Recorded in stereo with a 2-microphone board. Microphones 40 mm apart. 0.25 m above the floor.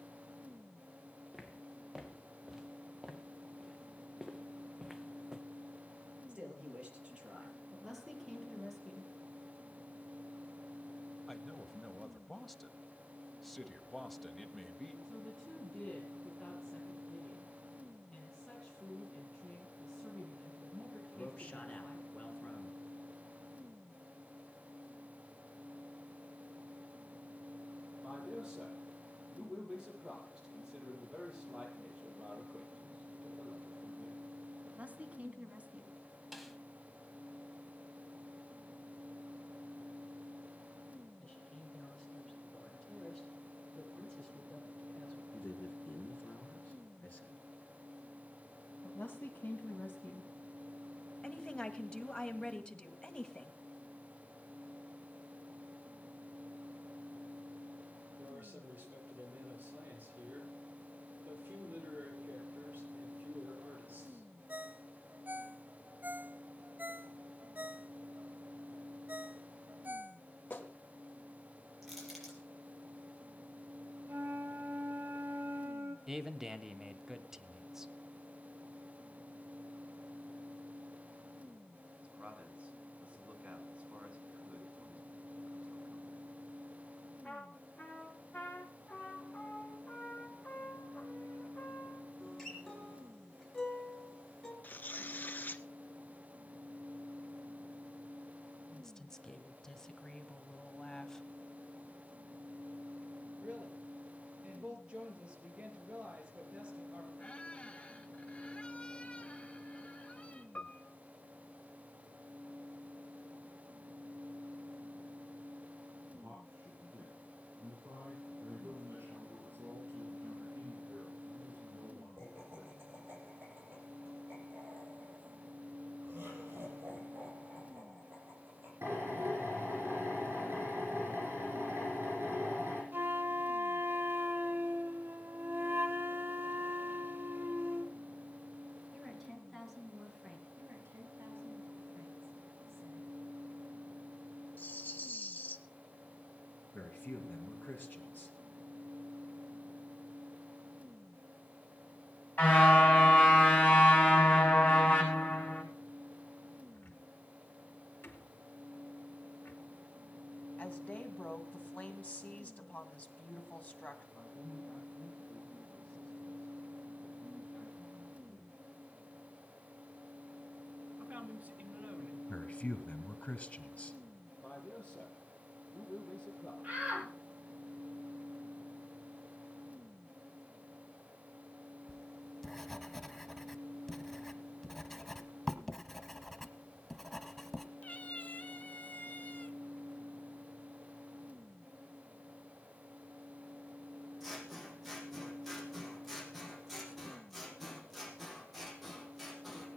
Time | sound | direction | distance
1.3 | footsteps | 5° right (ahead or behind) | 3 m
6.3 | a man speaking | 25° right (ahead or behind) | 4.5 m
7.7 | a woman speaking | centre (ahead or behind) | 5 m
11.3 | a man speaking | 5° left (ahead or behind) | 1.1 m
15.0 | a woman speaking | 15° left (ahead or behind) | 3 m
21.1 | a man speaking | 30° left (ahead or behind) | 4 m
28.0 | a man speaking | 20° right (ahead or behind) | 9 m
34.6 | a woman speaking | 35° right (ahead or behind) | 1.9 m
36.3 | a snare drum | centre (ahead or behind) | 1.3 m
41.2 | a man speaking | 15° left (ahead or behind) | 7 m
45.3 | a man speaking | 45° left (ahead or behind) | 3.5 m
48.8 | a woman speaking | 50° left (ahead or behind) | 1.6 m
51.2 | a woman speaking | 25° left (ahead or behind) | 1.5 m
58.2 | a man speaking | 45° right (ahead or behind) | 6 m
64.5 | a ringtone | 50° right (ahead or behind) | 0.7 m
70.5 | a clap | 55° left (ahead or behind) | 2 m
71.8 | crushing | centre (ahead or behind) | 5.5 m
74.1 | a flute | 60° right (ahead or behind) | 1.1 m
76.1 | a man speaking | 10° right (ahead or behind) | 0.9 m
82.0 | a man speaking | 30° right (ahead or behind) | 3 m
87.2 | a trumpet | 25° left (ahead or behind) | 7 m
92.2 | a guitar | 15° left (ahead or behind) | 4 m
94.6 | tearing paper | 45° left (ahead or behind) | 0.7 m
98.7 | a woman speaking | 15° left (ahead or behind) | 1.3 m
103.4 | a woman speaking | 25° right (ahead or behind) | 4.5 m
107.2 | a squeak | 30° left (ahead or behind) | 0.9 m
110.5 | a piano | 40° left (ahead or behind) | 1.2 m
116.1 | a man speaking | 70° right (ahead or behind) | 5.5 m
118.6 | a man speaking | 70° right (ahead or behind) | 9 m
122.2 | laughter | 55° right (ahead or behind) | 9 m
128.8 | a drill | 70° right (ahead or behind) | 5.5 m
132.9 | a flute | 60° right (ahead or behind) | 0.6 m
138.9 | a woman speaking | 5° right (ahead or behind) | 4.5 m
140.6 | a woman speaking | 65° right (ahead or behind) | 4.5 m
144.6 | a rattle | 45° left (ahead or behind) | 0.8 m
146.7 | a man speaking | 45° left (ahead or behind) | 3 m
152.4 | a car horn | 45° left (ahead or behind) | 6.5 m
156.7 | a cupboard door | 65° left (ahead or behind) | 2.5 m
160.6 | a woman speaking | 40° left (ahead or behind) | 2.0 m
164.1 | a man speaking | 40° left (ahead or behind) | 7 m
171.0 | a man speaking | 35° right (ahead or behind) | 2 m
172.3 | a man speaking | 35° left (ahead or behind) | 1.7 m
174.4 | a man speaking | 30° left (ahead or behind) | 6 m
176.6 | a shout | 35° right (ahead or behind) | 7 m
181.9 | writing | 10° left (ahead or behind) | 1.0 m
187.8 | a cat meowing | 40° left (ahead or behind) | 0.6 m
194.2 | scissors | 5° left (ahead or behind) | 4.5 m